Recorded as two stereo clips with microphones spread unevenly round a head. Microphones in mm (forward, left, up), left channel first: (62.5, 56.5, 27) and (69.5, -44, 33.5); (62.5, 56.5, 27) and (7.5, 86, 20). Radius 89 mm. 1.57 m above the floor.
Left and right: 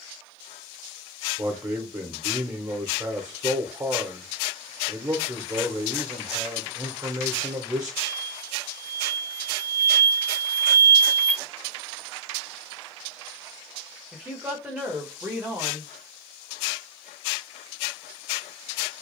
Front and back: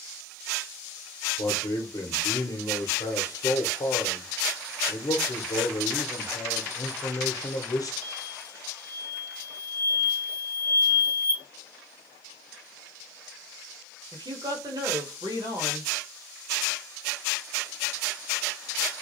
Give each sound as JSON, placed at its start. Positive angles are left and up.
{"t": 1.4, "sound": "a man speaking", "azimuth_deg": -35, "distance_m": 1.0}
{"t": 8.0, "sound": "an explosion", "azimuth_deg": -170, "distance_m": 1.0}
{"t": 14.1, "sound": "a woman speaking", "azimuth_deg": -165, "distance_m": 0.9}